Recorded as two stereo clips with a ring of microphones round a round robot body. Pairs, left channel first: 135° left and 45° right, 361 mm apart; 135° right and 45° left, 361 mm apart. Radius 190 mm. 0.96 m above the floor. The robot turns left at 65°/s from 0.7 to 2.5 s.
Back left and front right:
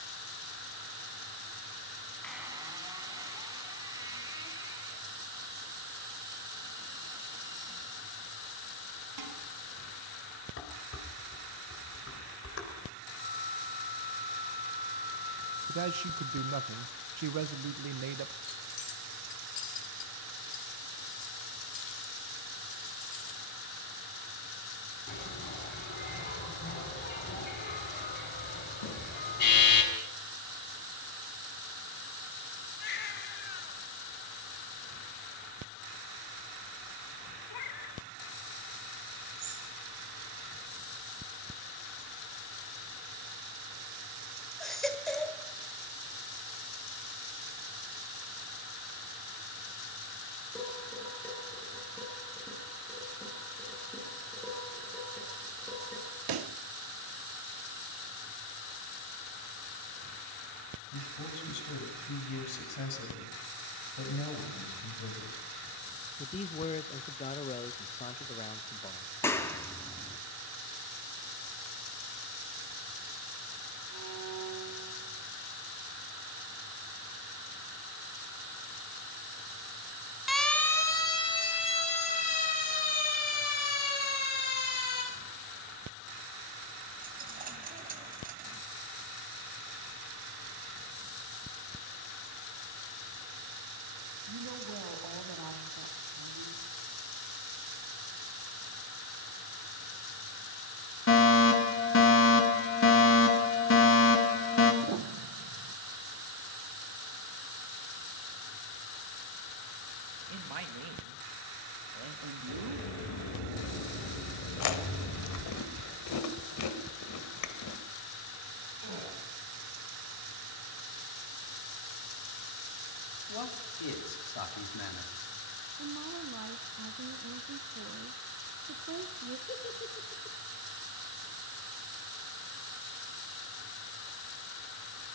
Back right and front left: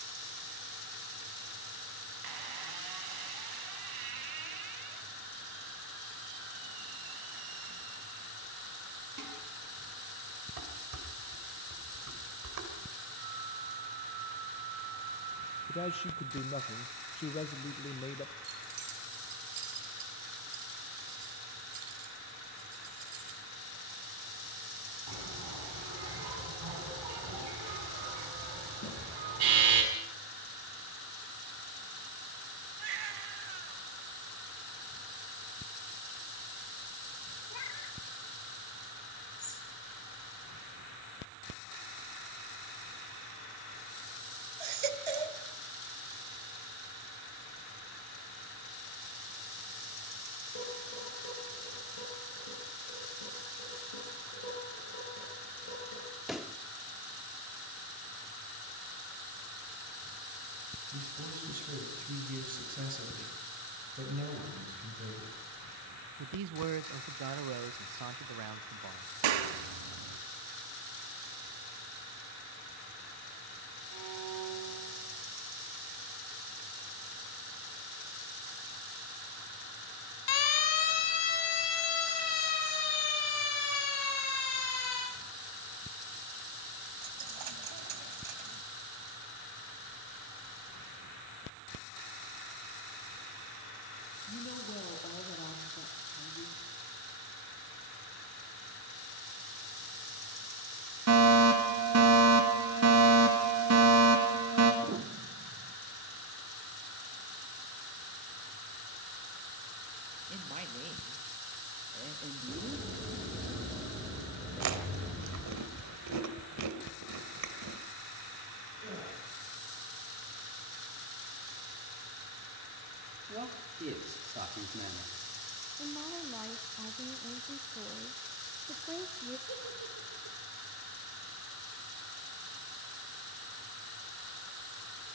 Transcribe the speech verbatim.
But as she could do nothing, she resolutely made up. These forts were stood three years successively, but no one was converted. With these words, Uncle John arose and sauntered around the barn. You know well all that I have got to tell you. In my name? And, and you? What is Saki's manner? In modern life, as in the ancient story, it's very cute.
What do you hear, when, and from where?
2.2 s a squeak: 50° left, 1.1 m; by 8.3 s 35° left, 1.1 m
9.2 s dishes clattering: 15° right, 6.5 m
10.6 s dishes clattering: 80° left, 3.5 m
13.2 s a flute: 70° left, 6.5 m
15.7 s a man speaking: 65° right, 0.6 m
18.4 s keys jangling: 80° left, 3.5 m
25.1 s a bell: 70° left, 6.5 m
28.8 s a snare drum: 165° left, 6 m
32.8 s a baby crying: 70° left, 1.5 m
37.5 s a cat meowing: 175° left, 1.9 m
39.4 s a bird: 55° right, 4.5 m
44.6 s a baby crying: 45° left, 1.4 m
50.5 s dishes clattering: 140° right, 8.5 m
56.3 s a pop: 45° right, 0.6 m
60.9 s a man speaking: 110° left, 6.5 m
66.2 s a man speaking: 65° left, 0.7 m
69.2 s a clap: 50° left, 1.4 m
73.9 s a violin: 5° left, 0.6 m
80.3 s a siren: 135° right, 3 m; by 85.0 s 160° right, 9.5 m
87.0 s a dropped coin: 20° left, 1.1 m
94.3 s a woman speaking: 70° right, 2 m
101.1 s a fire alarm: 85° left, 3 m
104.8 s a piano: 15° right, 0.6 m
110.3 s a man speaking: 25° right, 1.6 m
112.5 s a sliding door: 140° left, 9.5 m
114.6 s chewing: 90° left, 1.6 m
118.8 s a gasp: 15° right, 6.5 m
123.3 s a man speaking: 115° left, 3 m
125.8 s a woman speaking: 40° right, 0.8 m
129.5 s a giggle: 70° left, 1.6 m